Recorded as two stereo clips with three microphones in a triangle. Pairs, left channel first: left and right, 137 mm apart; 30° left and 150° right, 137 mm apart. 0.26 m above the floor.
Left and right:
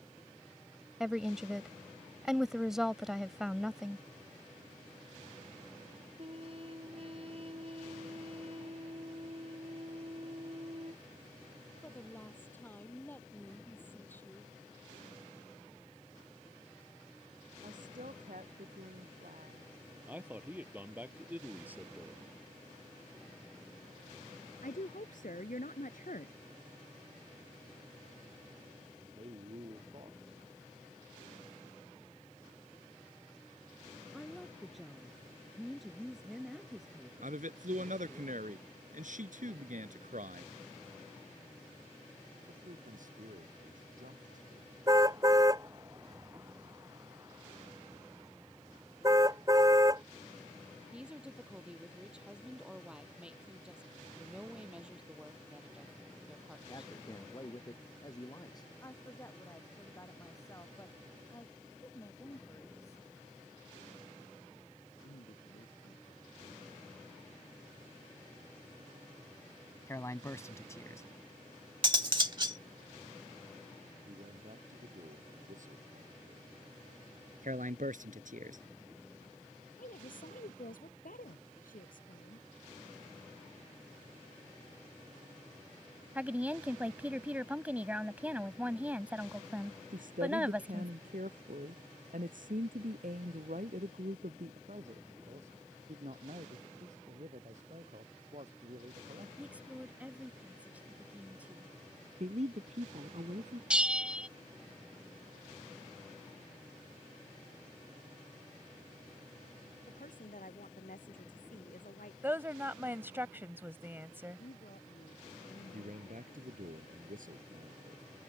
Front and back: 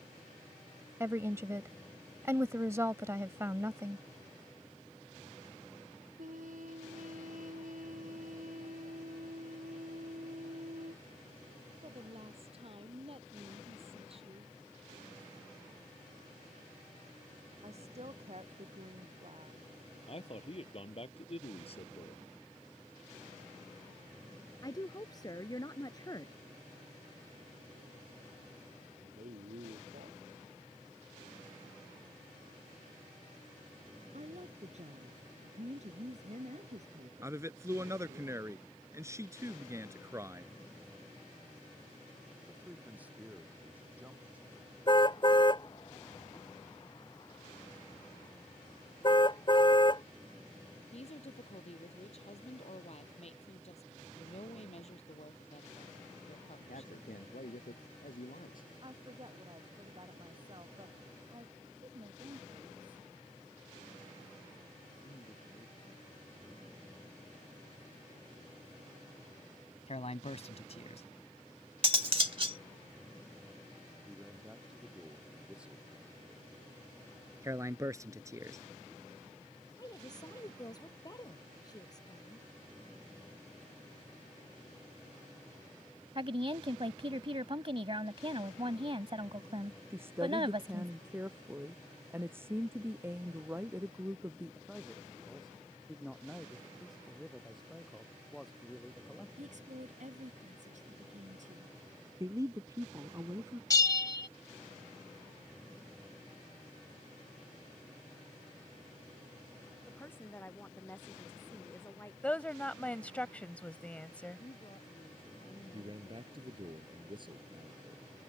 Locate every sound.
1.0 s a woman speaking: 170° right
6.2 s a trumpet: 135° right
11.8 s a woman speaking: 165° left
17.6 s a woman speaking: 110° right
20.1 s a man speaking: 15° right
24.6 s a woman speaking: 90° left
29.0 s a man speaking: 135° right
34.1 s a woman speaking: straight behind
37.2 s a man speaking: 80° right
42.5 s a man speaking: 70° right
44.9 s a car horn: 25° right
50.9 s a woman speaking: 5° right
56.7 s a man speaking: 30° left
58.8 s a woman speaking: 160° left
65.0 s a man speaking: 90° left
69.9 s a man speaking: 25° left
71.8 s cutlery clinking: 125° right
74.0 s a man speaking: 65° right
77.4 s a man speaking: 85° right
79.8 s a woman speaking: 90° left
86.2 s a woman speaking: 165° right
89.9 s a woman speaking: 75° right
94.7 s a man speaking: 60° right
99.4 s a woman speaking: 170° right
102.2 s a man speaking: 90° right
103.7 s a bell: 15° right
109.9 s a woman speaking: 105° left
112.2 s a woman speaking: 40° right
114.4 s a woman speaking: 80° left
115.7 s a man speaking: 95° right